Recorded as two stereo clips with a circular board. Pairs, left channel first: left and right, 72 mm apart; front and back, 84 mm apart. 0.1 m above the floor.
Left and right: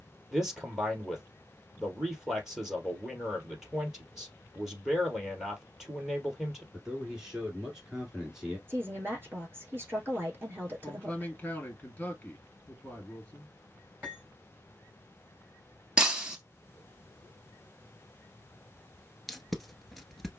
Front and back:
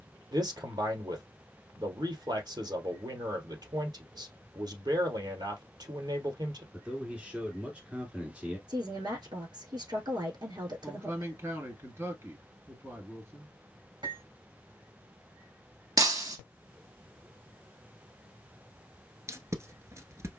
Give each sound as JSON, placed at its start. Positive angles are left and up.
{"t": 0.3, "sound": "a man speaking", "azimuth_deg": -175, "distance_m": 1.9}
{"t": 6.7, "sound": "a man speaking", "azimuth_deg": -155, "distance_m": 1.7}
{"t": 8.7, "sound": "a woman speaking", "azimuth_deg": -150, "distance_m": 4.0}
{"t": 10.8, "sound": "a man speaking", "azimuth_deg": 150, "distance_m": 1.9}
{"t": 14.0, "sound": "cutlery clinking", "azimuth_deg": -165, "distance_m": 4.5}
{"t": 16.0, "sound": "breaking glass", "azimuth_deg": -165, "distance_m": 1.3}
{"t": 19.3, "sound": "tape being pulled", "azimuth_deg": 175, "distance_m": 0.8}